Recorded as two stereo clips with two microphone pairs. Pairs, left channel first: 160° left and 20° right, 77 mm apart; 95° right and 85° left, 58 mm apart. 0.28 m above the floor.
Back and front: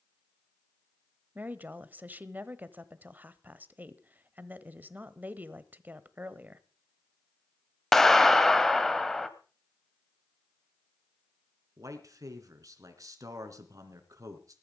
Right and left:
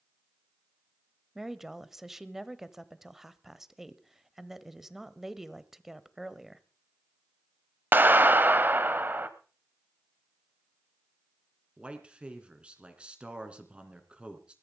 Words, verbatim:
Mary Jolliffe says she never gets up until half-past eight, and that it is not ladylike to get up earlier. White favours, like stars upon their coats,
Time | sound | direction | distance
1.4 | a woman speaking | 5° left | 1.0 m
7.9 | a clap | 75° left | 1.4 m
11.8 | a man speaking | 15° left | 3 m